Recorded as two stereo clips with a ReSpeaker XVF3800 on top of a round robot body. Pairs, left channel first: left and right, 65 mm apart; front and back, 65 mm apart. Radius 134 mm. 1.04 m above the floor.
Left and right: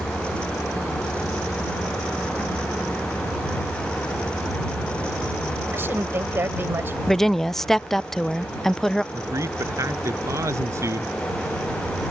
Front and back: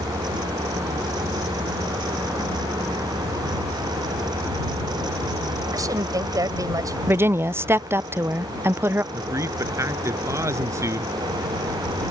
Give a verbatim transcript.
I shouldn't think there'd be much. Virginia stepped up to her and put her. A brief but active pause ensued.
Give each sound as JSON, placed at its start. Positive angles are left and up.
{"t": 5.7, "sound": "a woman speaking", "azimuth_deg": -150}
{"t": 7.1, "sound": "a woman speaking", "azimuth_deg": 170}
{"t": 9.1, "sound": "a man speaking", "azimuth_deg": -140}